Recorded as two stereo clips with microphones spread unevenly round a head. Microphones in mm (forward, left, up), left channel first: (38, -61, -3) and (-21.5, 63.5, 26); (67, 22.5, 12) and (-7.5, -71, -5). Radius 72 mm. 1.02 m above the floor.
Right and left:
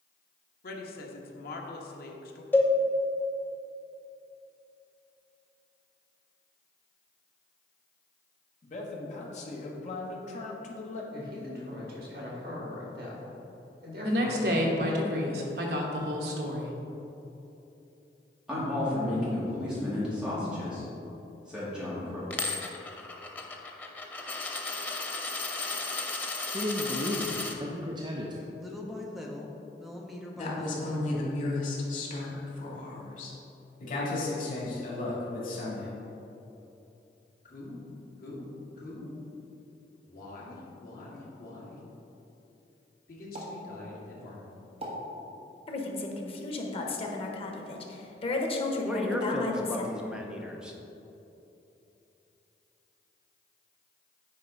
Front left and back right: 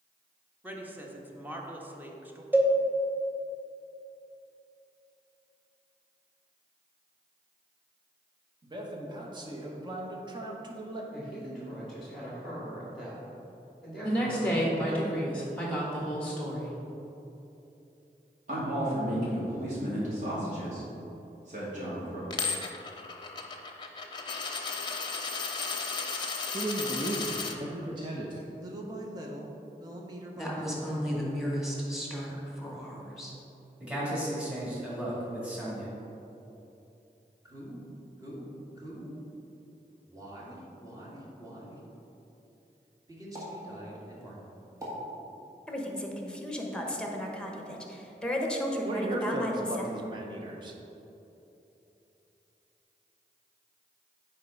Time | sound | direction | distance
0.6 | a woman speaking | 55° right | 1.1 m
2.5 | a cowbell | 95° right | 0.8 m
8.6 | a man speaking | 85° right | 1.3 m
11.1 | a man speaking | 140° left | 2 m
14.0 | a woman speaking | 135° left | 1.3 m
18.5 | a man speaking | 155° right | 2.5 m
22.3 | a dropped coin | 20° left | 0.7 m
26.5 | a man speaking | straight behind | 0.6 m
28.6 | a woman speaking | 140° right | 0.9 m
30.3 | a woman speaking | 40° right | 2 m
33.8 | a man speaking | 50° right | 2.5 m
37.5 | a man speaking | 70° right | 1.9 m
43.4 | a pop | 170° left | 1.5 m
45.7 | a woman speaking | 35° right | 1.1 m
48.8 | a man speaking | 150° right | 0.7 m